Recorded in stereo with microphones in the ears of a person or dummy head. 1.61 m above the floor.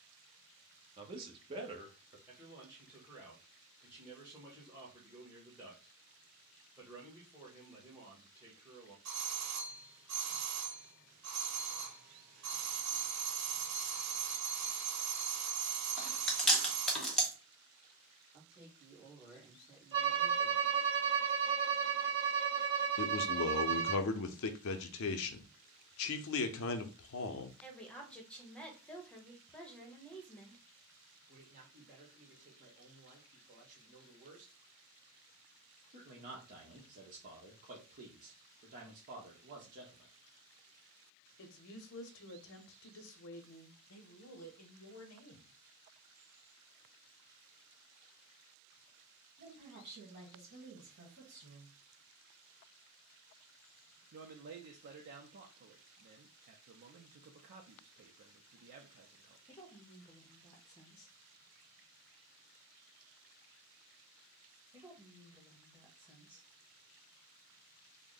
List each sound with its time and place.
1.0 s a man speaking: 30° right (ahead or behind), 1.0 m
2.3 s a man speaking: 10° right (ahead or behind), 1.3 m
9.1 s a doorbell: 85° right, 0.9 m
16.0 s chewing: 5° left (ahead or behind), 0.8 m
18.3 s a man speaking: 30° right (ahead or behind), 1.9 m
19.9 s a violin: 25° right (ahead or behind), 1.7 m
23.0 s a man speaking: 70° left (ahead or behind), 0.6 m
27.6 s a woman speaking: 5° left (ahead or behind), 1.0 m
31.3 s a man speaking: 45° right (ahead or behind), 1.6 m
35.9 s a man speaking: 50° right (ahead or behind), 1.1 m
41.4 s a woman speaking: 65° left (ahead or behind), 0.7 m
43.9 s a man speaking: 75° left (ahead or behind), 0.8 m
49.4 s a woman speaking: 55° right (ahead or behind), 1.6 m
54.1 s a man speaking: 50° right (ahead or behind), 0.5 m
59.5 s a woman speaking: 20° left (ahead or behind), 0.7 m
64.7 s a woman speaking: 10° right (ahead or behind), 1.4 m